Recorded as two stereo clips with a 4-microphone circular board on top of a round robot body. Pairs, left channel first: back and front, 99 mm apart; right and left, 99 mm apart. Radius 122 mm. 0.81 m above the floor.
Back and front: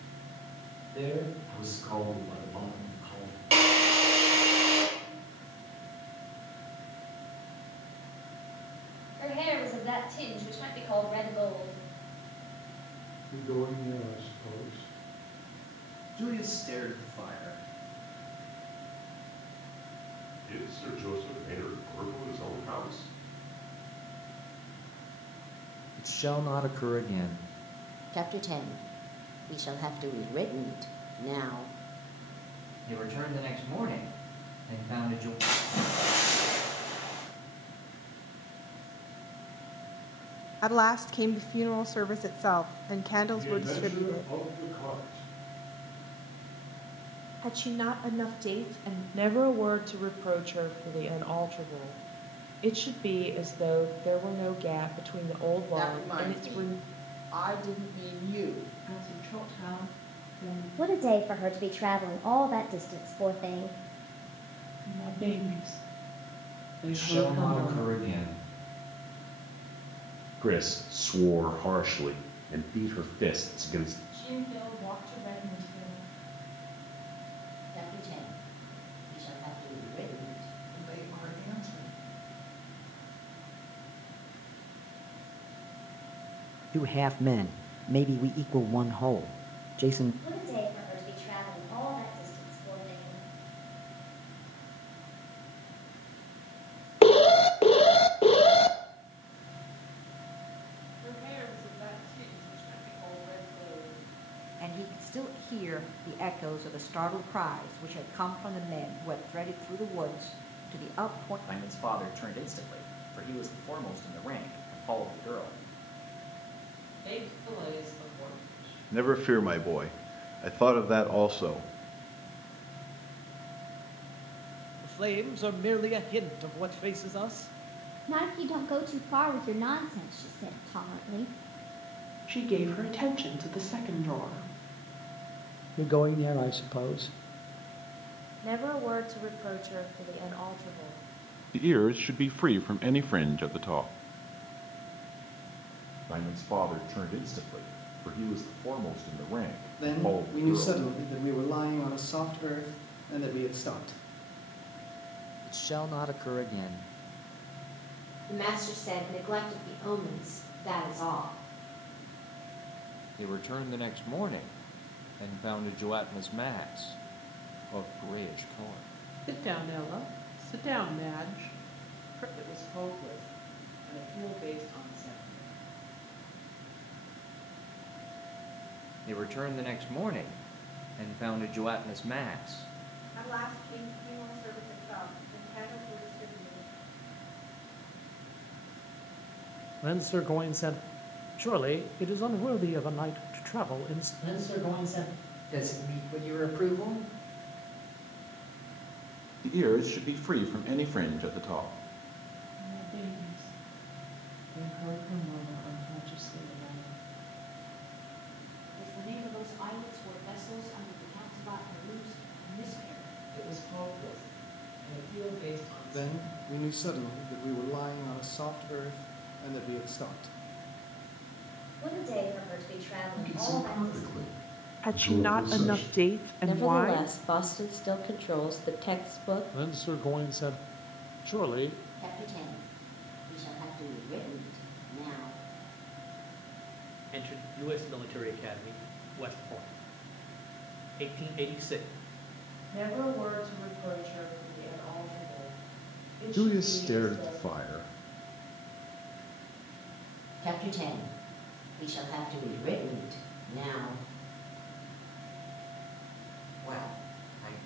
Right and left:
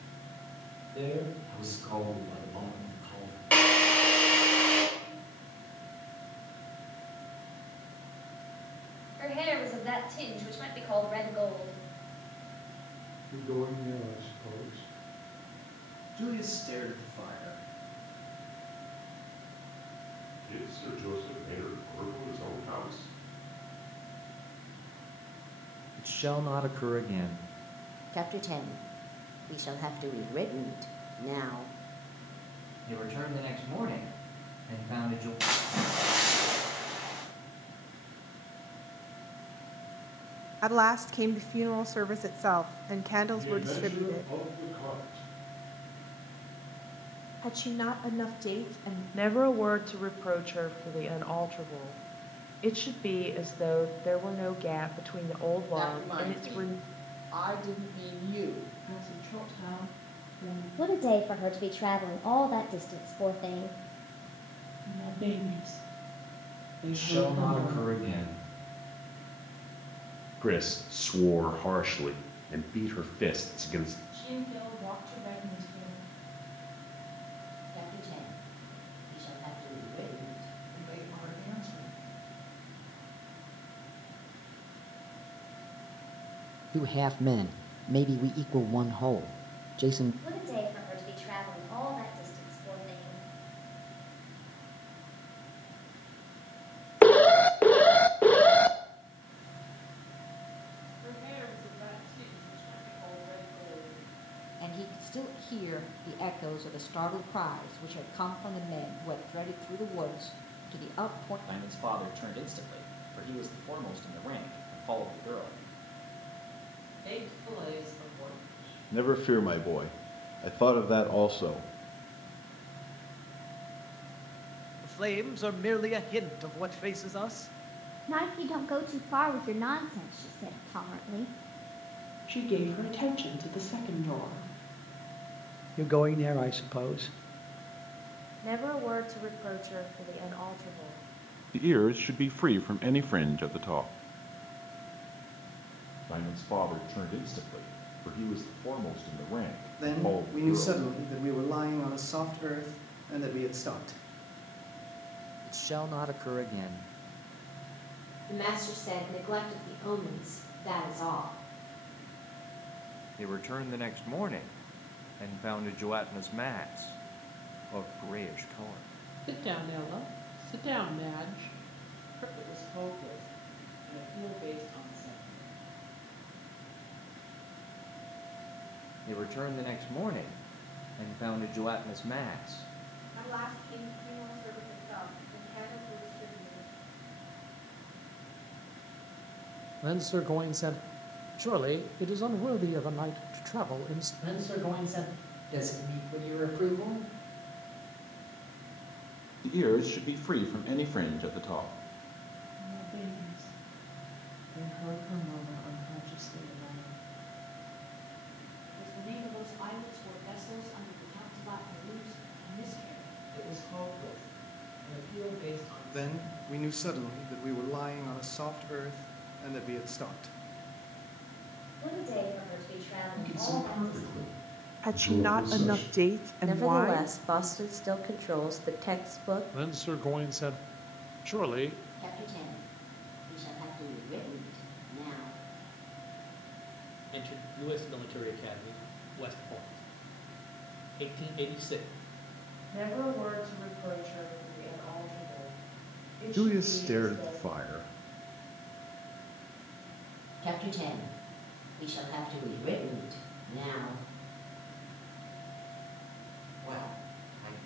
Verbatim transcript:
There, I was scolded by the woman who called me. Her hair was of that tinge which might be called red gold. You're going now, I suppose. Julius stared at the fire. Did Sir Joseph enter Corvo his own house? It shall not occur again. Chapter ten. We shall have to read written now. He returned the next morning and found a jewel. At last came the funeral service itself, and candles were distributed. Had she not enough dates and never a word to reproach her for the unalterable? It should be as though there were no gap between the old love and its re- I didn't mean you. As in Chiltown. What a day for her to be traveling all that distance, poor thing. My babies. It shall not occur again. Chris swore harshly and beat her fists against. She and Gil walked to Redmond together. Chapter ten. We shall have to read Redmond, and they are answering. Two half men. Maybe we equal one whole. Jason. What a day for her to be traveling all that distance, poor thing. And he could still hear the echoes of the startled cries which had come from the men who had threaded through the woods to the up point. Lyman's father turned instantly, for he was the foremost in the rank, and followed the girl. Baked fillets of whitefish. Never fear, my boy. I thought of that also. The flames are merely a hint of what faces us. Not if you don't go too far with your nonsense, she said tolerantly. She gave her attention to the second drawer. You're going there, I suppose? Never a word to reproach her for the unalterable. The ears should be free from any fringe at the top. Lyman's father turned instantly, for he was the foremost in the rank. Then we knew suddenly that we were lying on a soft earth and that we had stopped. It shall not occur again. The master said, neglect of the omens, that is all. They returned the next morning and found a gelatinous mass of grayish color. Sit down, Ella. Sit down, Madge. It was hopeless, an appeal based on sentiment. They returned the next morning and found a gelatinous mass. At last came the funeral service itself, and candles were distributed. Then Sir Gawain said, surely it is unworthy of a knight to travel in... Then Sir Gawain said, does it meet with your approval? The ears should be free from any fringe at the top. My babies. They heard her murmur unconsciously aloud. It was the name of those islets where vessels under the Count de Batmarousse miscarried. It was hopeless, an appeal based on... Then we knew suddenly that we were lying on a soft earth and that we had stopped. What a day for her to be traveling all that distance. Had she not enough dates and wine? Nevertheless, Boston still controls the textbook. Then Sir Gawain said, surely... Chapter ten. We shall have to read written now. Entered U S Military Academy, West Point. eighteen eighty-six. Never a word to reproach her for the unalterable. Julius stared at the fire. Chapter ten. We shall have to read written now. Well,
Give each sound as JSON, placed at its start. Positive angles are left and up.
{"t": 0.9, "sound": "a man speaking", "azimuth_deg": 70, "distance_m": 8.0}
{"t": 3.5, "sound": "a drill", "azimuth_deg": -15, "distance_m": 3.5}
{"t": 9.2, "sound": "a woman speaking", "azimuth_deg": -175, "distance_m": 7.0}
{"t": 13.3, "sound": "a man speaking", "azimuth_deg": 150, "distance_m": 2.0}
{"t": 16.2, "sound": "a man speaking", "azimuth_deg": 70, "distance_m": 7.5}
{"t": 20.5, "sound": "a man speaking", "azimuth_deg": 80, "distance_m": 7.0}
{"t": 26.0, "sound": "a man speaking", "azimuth_deg": 145, "distance_m": 0.9}
{"t": 28.1, "sound": "a woman speaking", "azimuth_deg": 40, "distance_m": 1.1}
{"t": 32.9, "sound": "a man speaking", "azimuth_deg": 50, "distance_m": 5.5}
{"t": 35.4, "sound": "a splash", "azimuth_deg": 175, "distance_m": 3.5}
{"t": 40.6, "sound": "a woman speaking", "azimuth_deg": 140, "distance_m": 0.5}
{"t": 43.3, "sound": "a man speaking", "azimuth_deg": 125, "distance_m": 4.0}
{"t": 47.4, "sound": "a woman speaking", "azimuth_deg": -45, "distance_m": 1.3}
{"t": 49.1, "sound": "a woman speaking", "azimuth_deg": -15, "distance_m": 1.0}
{"t": 55.8, "sound": "a woman speaking", "azimuth_deg": 50, "distance_m": 2.0}
{"t": 58.9, "sound": "a woman speaking", "azimuth_deg": -135, "distance_m": 5.5}
{"t": 60.8, "sound": "a woman speaking", "azimuth_deg": -65, "distance_m": 0.8}
{"t": 64.9, "sound": "a woman speaking", "azimuth_deg": 80, "distance_m": 1.8}
{"t": 66.9, "sound": "a man speaking", "azimuth_deg": -165, "distance_m": 6.0}
{"t": 70.4, "sound": "a man speaking", "azimuth_deg": -10, "distance_m": 1.2}
{"t": 74.1, "sound": "a woman speaking", "azimuth_deg": 140, "distance_m": 5.5}
{"t": 77.7, "sound": "a woman speaking", "azimuth_deg": 60, "distance_m": 5.5}
{"t": 80.7, "sound": "a woman speaking", "azimuth_deg": 55, "distance_m": 6.0}
{"t": 86.7, "sound": "a man speaking", "azimuth_deg": 60, "distance_m": 0.6}
{"t": 90.2, "sound": "a woman speaking", "azimuth_deg": 180, "distance_m": 3.5}
{"t": 97.0, "sound": "an alarm", "azimuth_deg": -165, "distance_m": 0.6}
{"t": 101.0, "sound": "a woman speaking", "azimuth_deg": 55, "distance_m": 5.5}
{"t": 104.6, "sound": "a woman speaking", "azimuth_deg": -65, "distance_m": 1.0}
{"t": 111.5, "sound": "a man speaking", "azimuth_deg": 115, "distance_m": 1.9}
{"t": 117.0, "sound": "a woman speaking", "azimuth_deg": 45, "distance_m": 5.5}
{"t": 118.9, "sound": "a man speaking", "azimuth_deg": -80, "distance_m": 0.9}
{"t": 124.8, "sound": "a man speaking", "azimuth_deg": 0, "distance_m": 0.8}
{"t": 128.1, "sound": "a woman speaking", "azimuth_deg": 20, "distance_m": 0.7}
{"t": 132.3, "sound": "a woman speaking", "azimuth_deg": -80, "distance_m": 2.0}
{"t": 135.8, "sound": "a man speaking", "azimuth_deg": -165, "distance_m": 0.8}
{"t": 138.4, "sound": "a woman speaking", "azimuth_deg": 40, "distance_m": 1.5}
{"t": 141.5, "sound": "a man speaking", "azimuth_deg": 55, "distance_m": 0.5}
{"t": 146.1, "sound": "a man speaking", "azimuth_deg": -55, "distance_m": 1.0}
{"t": 149.8, "sound": "a man speaking", "azimuth_deg": 145, "distance_m": 1.9}
{"t": 155.5, "sound": "a man speaking", "azimuth_deg": 140, "distance_m": 0.7}
{"t": 158.3, "sound": "a woman speaking", "azimuth_deg": -125, "distance_m": 3.0}
{"t": 163.2, "sound": "a man speaking", "azimuth_deg": -155, "distance_m": 0.8}
{"t": 169.3, "sound": "a woman speaking", "azimuth_deg": 55, "distance_m": 1.6}
{"t": 172.4, "sound": "a woman speaking", "azimuth_deg": 80, "distance_m": 1.7}
{"t": 179.1, "sound": "a man speaking", "azimuth_deg": -90, "distance_m": 1.0}
{"t": 183.2, "sound": "a woman speaking", "azimuth_deg": 120, "distance_m": 5.0}
{"t": 189.8, "sound": "a man speaking", "azimuth_deg": 120, "distance_m": 0.8}
{"t": 194.2, "sound": "a man speaking", "azimuth_deg": 165, "distance_m": 4.0}
{"t": 195.5, "sound": "a man speaking", "azimuth_deg": 105, "distance_m": 3.5}
{"t": 199.4, "sound": "a man speaking", "azimuth_deg": -50, "distance_m": 1.5}
{"t": 202.6, "sound": "a woman speaking", "azimuth_deg": 25, "distance_m": 2.0}
{"t": 208.7, "sound": "a woman speaking", "azimuth_deg": 55, "distance_m": 6.5}
{"t": 213.3, "sound": "a woman speaking", "azimuth_deg": 15, "distance_m": 7.0}
{"t": 215.9, "sound": "a man speaking", "azimuth_deg": -170, "distance_m": 1.3}
{"t": 221.8, "sound": "a woman speaking", "azimuth_deg": -95, "distance_m": 3.0}
{"t": 223.2, "sound": "a man speaking", "azimuth_deg": 75, "distance_m": 8.0}
{"t": 224.8, "sound": "a woman speaking", "azimuth_deg": 125, "distance_m": 0.6}
{"t": 226.4, "sound": "a woman speaking", "azimuth_deg": 145, "distance_m": 1.0}
{"t": 229.5, "sound": "a man speaking", "azimuth_deg": 175, "distance_m": 0.7}
{"t": 232.0, "sound": "a woman speaking", "azimuth_deg": 55, "distance_m": 6.5}
{"t": 237.1, "sound": "a man speaking", "azimuth_deg": -70, "distance_m": 1.4}
{"t": 242.7, "sound": "a woman speaking", "azimuth_deg": 40, "distance_m": 6.5}
{"t": 246.3, "sound": "a man speaking", "azimuth_deg": 150, "distance_m": 0.7}
{"t": 250.4, "sound": "a woman speaking", "azimuth_deg": 55, "distance_m": 6.5}
{"t": 256.6, "sound": "a man speaking", "azimuth_deg": 125, "distance_m": 4.0}